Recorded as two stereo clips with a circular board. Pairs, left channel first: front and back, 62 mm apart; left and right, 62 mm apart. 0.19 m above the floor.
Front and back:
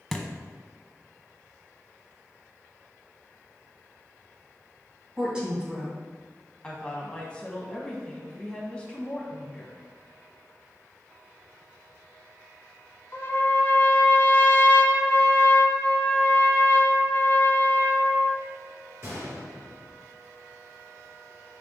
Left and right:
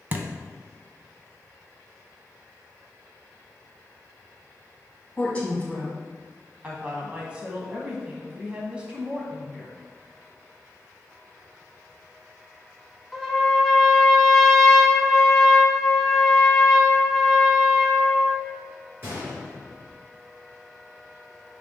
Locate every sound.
0.1 s a thud: 75° right, 0.5 m
5.2 s a woman speaking: 130° left, 1.7 m
6.6 s a woman speaking: 45° right, 1.0 m
13.1 s a trumpet: 10° left, 0.6 m
19.0 s a gunshot: 145° right, 1.9 m